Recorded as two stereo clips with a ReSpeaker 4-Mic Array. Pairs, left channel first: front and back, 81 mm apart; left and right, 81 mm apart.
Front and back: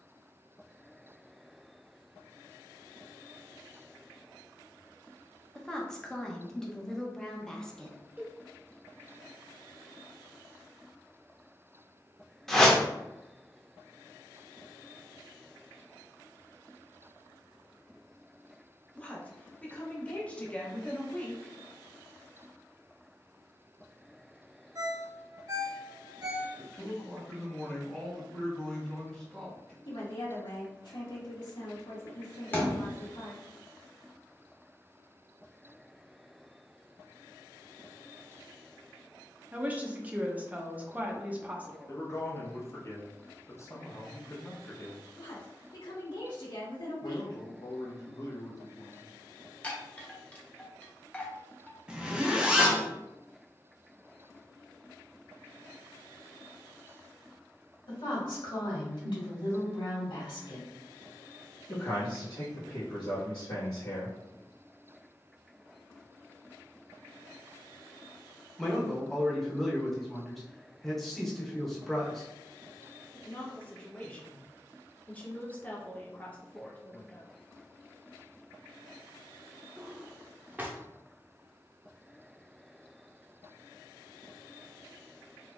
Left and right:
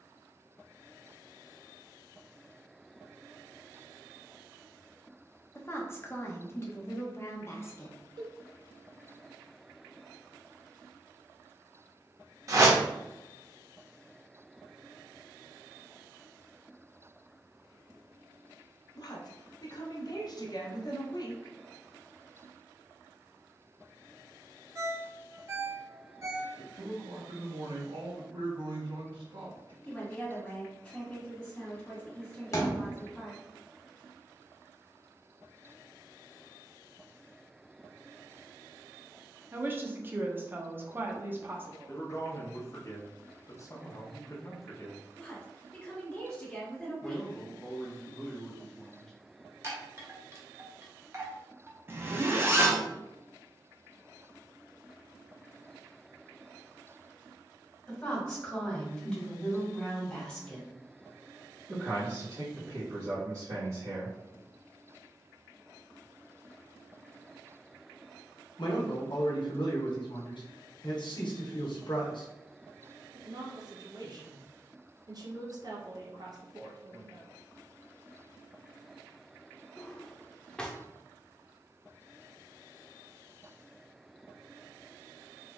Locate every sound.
5.5 s a woman speaking: 75° left, 0.6 m
8.2 s a cowbell: 115° right, 0.6 m
12.5 s a whoosh: 85° right, 0.7 m
18.9 s a woman speaking: 70° left, 0.7 m
24.8 s a ringtone: 140° right, 0.7 m
26.6 s a man speaking: 85° right, 1.1 m
29.9 s a woman speaking: 15° left, 1.9 m
32.5 s a thud: 60° left, 1.1 m
39.5 s a woman speaking: 125° right, 0.6 m
41.9 s a man speaking: 45° left, 0.9 m
45.2 s a woman speaking: 15° left, 1.5 m
47.0 s a man speaking: 10° left, 0.8 m
49.6 s a chime: 65° right, 0.8 m
51.9 s a zipper: 110° right, 0.6 m
57.9 s a woman speaking: 10° left, 2.0 m
61.7 s a man speaking: 45° right, 1.6 m
68.6 s a man speaking: 85° left, 1.0 m
73.1 s a woman speaking: 70° right, 0.8 m
79.8 s a drawer: 155° left, 0.6 m